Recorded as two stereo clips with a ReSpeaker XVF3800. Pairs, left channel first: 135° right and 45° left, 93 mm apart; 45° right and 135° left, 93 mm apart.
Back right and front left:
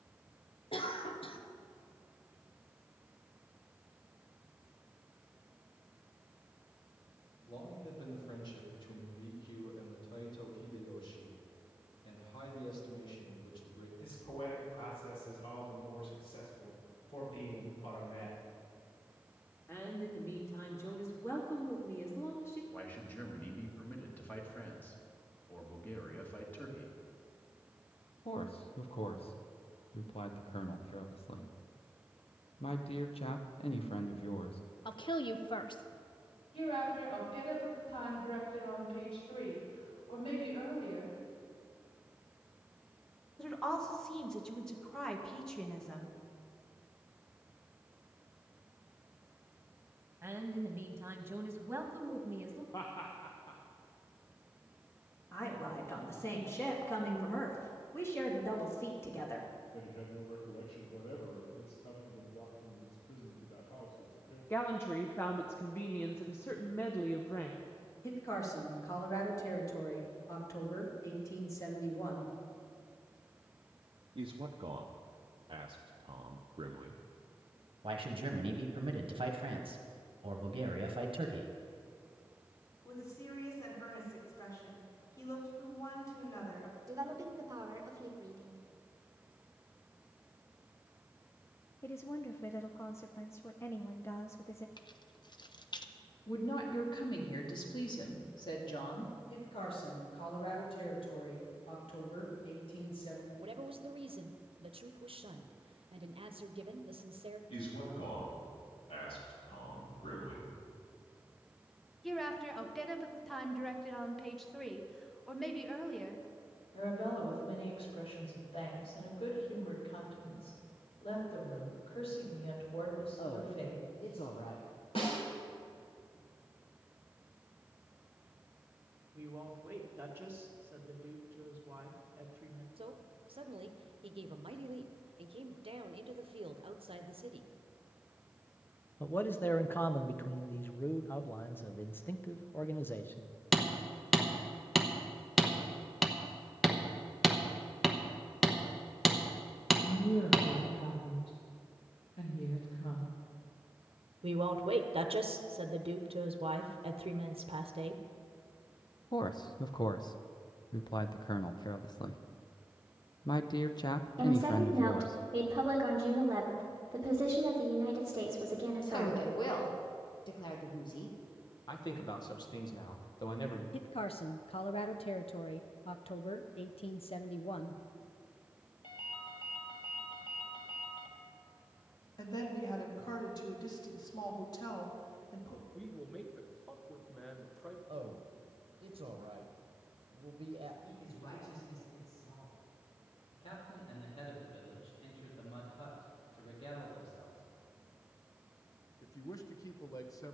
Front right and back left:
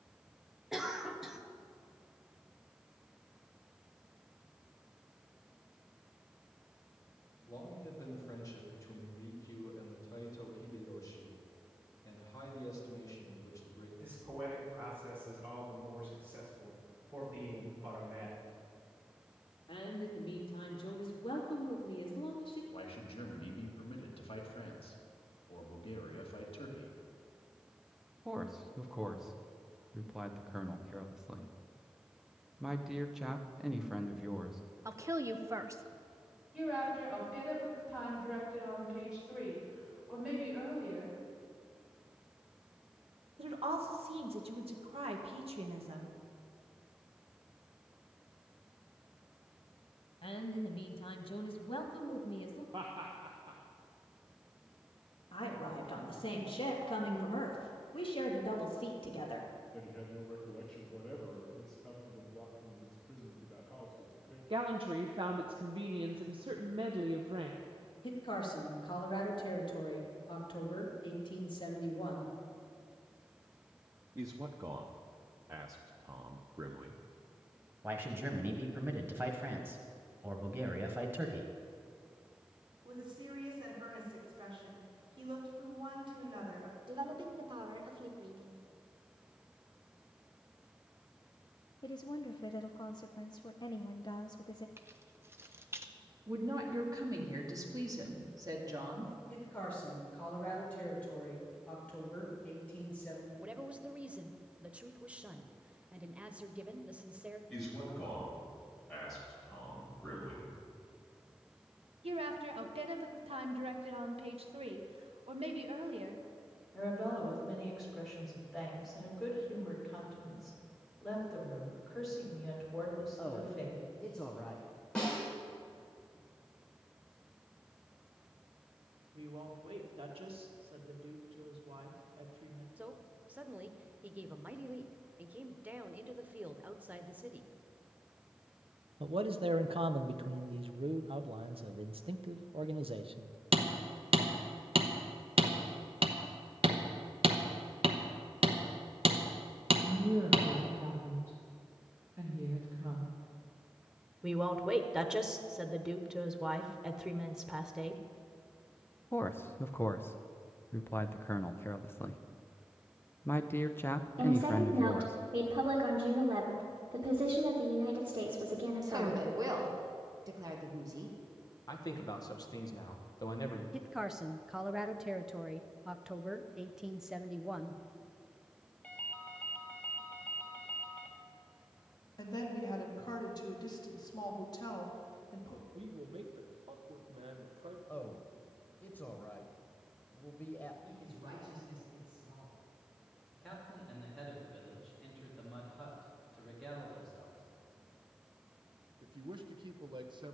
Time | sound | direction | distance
0.7 | a cough | 140° right | 1.0 m
7.5 | a man speaking | 100° right | 3 m
14.0 | a man speaking | 155° right | 5 m
19.7 | a woman speaking | 75° right | 3 m
22.7 | a man speaking | 65° right | 1.9 m
28.2 | a man speaking | 140° right | 1.0 m
34.9 | a woman speaking | 165° right | 0.8 m
36.5 | a woman speaking | 140° right | 6 m
43.4 | a woman speaking | 140° left | 1.6 m
50.2 | a woman speaking | 20° right | 1.4 m
52.7 | laughter | 175° left | 1.0 m
55.3 | a woman speaking | 70° right | 2.5 m
59.7 | a man speaking | 130° right | 1.9 m
64.5 | a woman speaking | 160° left | 0.8 m
68.0 | a woman speaking | 80° right | 2.5 m
74.2 | a man speaking | 75° left | 0.7 m
77.8 | a man speaking | 65° left | 1.2 m
82.8 | a woman speaking | 170° left | 4 m
86.9 | a woman speaking | 100° left | 1.5 m
91.8 | a woman speaking | 80° right | 0.5 m
94.8 | keys jangling | 165° right | 0.7 m
96.3 | a woman speaking | 175° right | 2 m
99.3 | a woman speaking | 120° right | 4.5 m
103.4 | a woman speaking | 60° left | 1.0 m
107.5 | a man speaking | 130° right | 5.5 m
112.0 | a woman speaking | 135° left | 1.3 m
116.7 | a woman speaking | 135° right | 4.5 m
123.2 | a man speaking | 125° right | 1.2 m
125.0 | a snare drum | 125° right | 4 m
129.1 | a woman speaking | 110° left | 1.8 m
132.8 | a woman speaking | 60° left | 0.9 m
139.0 | a man speaking | 155° left | 0.7 m
143.5 | hammering | 135° left | 1.0 m
149.8 | a woman speaking | 160° right | 1.5 m
154.2 | a woman speaking | 55° left | 0.9 m
159.1 | a man speaking | 105° right | 0.6 m
164.2 | a woman speaking | 100° left | 1.4 m
168.8 | a woman speaking | 175° right | 1.3 m
171.7 | a man speaking | 95° right | 1.4 m
173.7 | a woman speaking | 140° right | 0.5 m
178.8 | a ringtone | 120° right | 1.4 m
182.2 | a woman speaking | 90° right | 2 m
185.7 | a man speaking | 140° left | 1.2 m
187.9 | a man speaking | 25° left | 0.9 m
190.8 | a man speaking | 175° left | 4.5 m
193.3 | a man speaking | 130° right | 2.5 m
199.0 | a man speaking | 170° left | 1.0 m